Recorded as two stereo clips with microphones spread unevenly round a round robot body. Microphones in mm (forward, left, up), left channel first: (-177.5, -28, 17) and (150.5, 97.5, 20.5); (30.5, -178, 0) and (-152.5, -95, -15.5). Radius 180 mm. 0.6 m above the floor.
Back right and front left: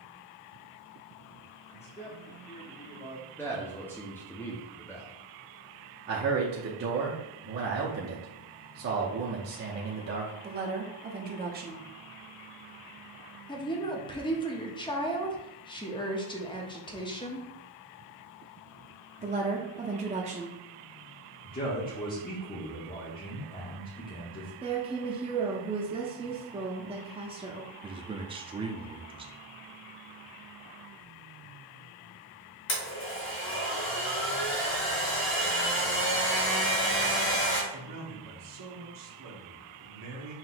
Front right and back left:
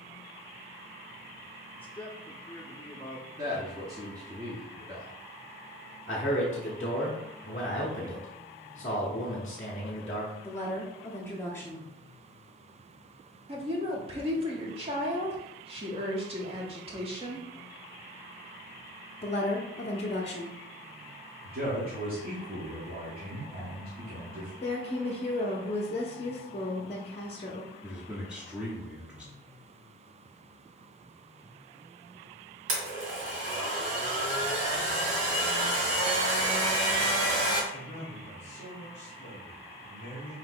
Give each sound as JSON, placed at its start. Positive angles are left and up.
{"t": 1.8, "sound": "a man speaking", "azimuth_deg": -105, "distance_m": 0.6}
{"t": 3.4, "sound": "a man speaking", "azimuth_deg": 125, "distance_m": 0.8}
{"t": 6.1, "sound": "a man speaking", "azimuth_deg": 25, "distance_m": 0.8}
{"t": 10.4, "sound": "a woman speaking", "azimuth_deg": 55, "distance_m": 0.8}
{"t": 13.5, "sound": "a woman speaking", "azimuth_deg": 135, "distance_m": 0.7}
{"t": 19.2, "sound": "a woman speaking", "azimuth_deg": -25, "distance_m": 0.6}
{"t": 21.4, "sound": "a man speaking", "azimuth_deg": 145, "distance_m": 0.9}
{"t": 24.6, "sound": "a woman speaking", "azimuth_deg": -35, "distance_m": 0.7}
{"t": 27.8, "sound": "a man speaking", "azimuth_deg": 85, "distance_m": 0.6}
{"t": 32.7, "sound": "a blender", "azimuth_deg": 155, "distance_m": 1.8}
{"t": 37.7, "sound": "a man speaking", "azimuth_deg": 30, "distance_m": 1.2}